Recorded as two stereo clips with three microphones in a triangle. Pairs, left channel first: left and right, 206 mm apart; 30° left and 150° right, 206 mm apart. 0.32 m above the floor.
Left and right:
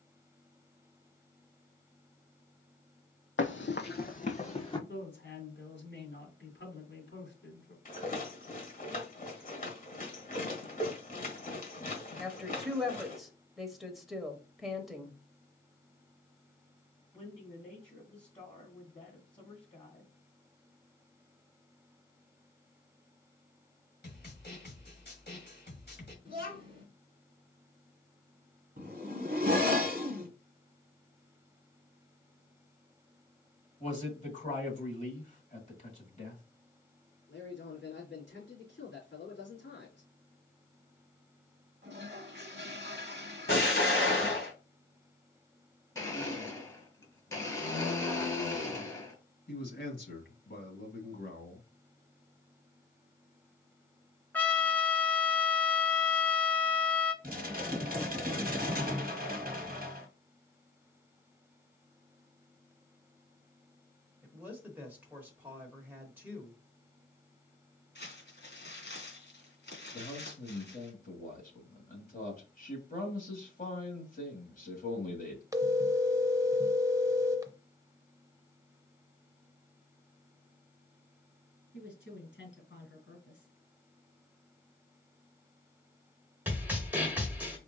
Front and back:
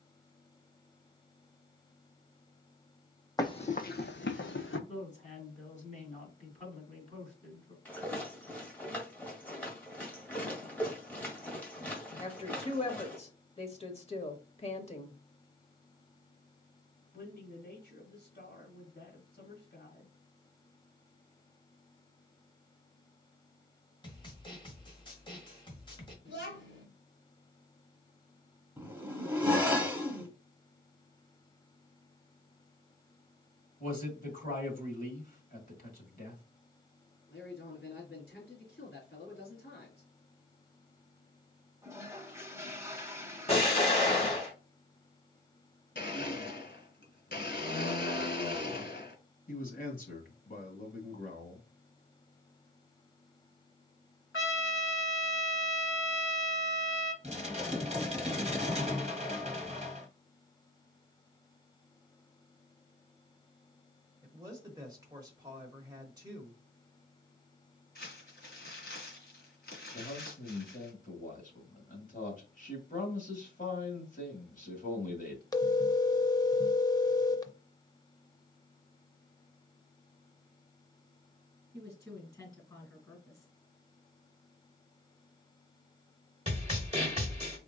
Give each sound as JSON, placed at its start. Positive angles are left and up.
{"t": 3.4, "sound": "running footsteps", "azimuth_deg": 100, "distance_m": 0.8}
{"t": 4.9, "sound": "a woman speaking", "azimuth_deg": 80, "distance_m": 2.5}
{"t": 7.8, "sound": "a rattle", "azimuth_deg": 110, "distance_m": 1.8}
{"t": 12.2, "sound": "a woman speaking", "azimuth_deg": 0, "distance_m": 1.1}
{"t": 17.1, "sound": "a man speaking", "azimuth_deg": 35, "distance_m": 1.6}
{"t": 24.0, "sound": "a snare drum", "azimuth_deg": 90, "distance_m": 1.7}
{"t": 26.2, "sound": "a child speaking", "azimuth_deg": 55, "distance_m": 2.5}
{"t": 28.8, "sound": "a zipper", "azimuth_deg": -70, "distance_m": 1.3}
{"t": 33.8, "sound": "a man speaking", "azimuth_deg": 50, "distance_m": 1.9}
{"t": 37.3, "sound": "a man speaking", "azimuth_deg": 65, "distance_m": 3.0}
{"t": 41.8, "sound": "a toilet flushing", "azimuth_deg": -75, "distance_m": 0.8}
{"t": 43.5, "sound": "an explosion", "azimuth_deg": 80, "distance_m": 2.0}
{"t": 46.0, "sound": "a blender", "azimuth_deg": 20, "distance_m": 2.0}
{"t": 49.5, "sound": "a man speaking", "azimuth_deg": 70, "distance_m": 1.9}
{"t": 54.3, "sound": "a trumpet", "azimuth_deg": 10, "distance_m": 0.8}
{"t": 57.2, "sound": "dishes clattering", "azimuth_deg": -105, "distance_m": 1.0}
{"t": 64.2, "sound": "a man speaking", "azimuth_deg": -150, "distance_m": 1.0}
{"t": 68.0, "sound": "crumpling", "azimuth_deg": 65, "distance_m": 2.5}
{"t": 69.9, "sound": "a man speaking", "azimuth_deg": 60, "distance_m": 2.0}
{"t": 75.5, "sound": "a phone ringing", "azimuth_deg": -30, "distance_m": 0.5}
{"t": 81.7, "sound": "a woman speaking", "azimuth_deg": 100, "distance_m": 2.5}
{"t": 86.5, "sound": "a snare drum", "azimuth_deg": -160, "distance_m": 1.3}